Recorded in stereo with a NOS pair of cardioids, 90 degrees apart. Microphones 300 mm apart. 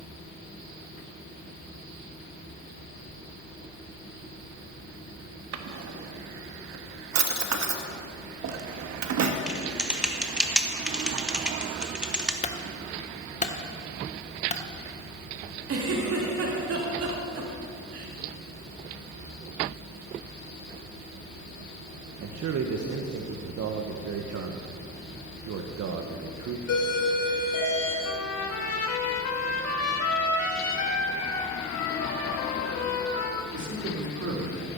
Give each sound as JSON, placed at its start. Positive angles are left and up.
{"t": 5.5, "sound": "a drawer", "azimuth_deg": -65, "distance_m": 1.4}
{"t": 9.5, "sound": "typing on a keyboard", "azimuth_deg": 0, "distance_m": 1.5}
{"t": 12.4, "sound": "a clunk", "azimuth_deg": 25, "distance_m": 1.4}
{"t": 15.7, "sound": "a giggle", "azimuth_deg": -50, "distance_m": 3.5}
{"t": 22.2, "sound": "a man speaking", "azimuth_deg": -60, "distance_m": 1.4}
{"t": 26.7, "sound": "a doorbell", "azimuth_deg": 55, "distance_m": 5.0}
{"t": 28.1, "sound": "a trumpet", "azimuth_deg": 55, "distance_m": 2.5}
{"t": 33.5, "sound": "a man speaking", "azimuth_deg": -55, "distance_m": 4.0}